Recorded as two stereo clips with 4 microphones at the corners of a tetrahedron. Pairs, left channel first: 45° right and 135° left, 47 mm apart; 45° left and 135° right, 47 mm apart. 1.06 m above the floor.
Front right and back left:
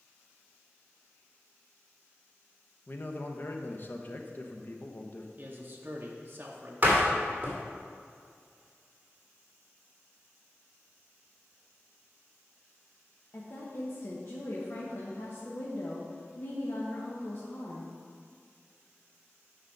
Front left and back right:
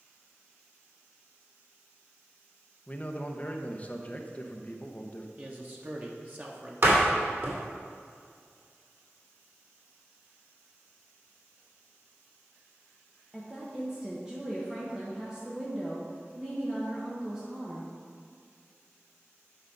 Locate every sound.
2.9 s a man speaking: 10° right, 0.8 m
5.4 s a man speaking: 175° left, 1.0 m
6.8 s a door slam: 170° right, 2.5 m
13.3 s a woman speaking: 65° right, 1.2 m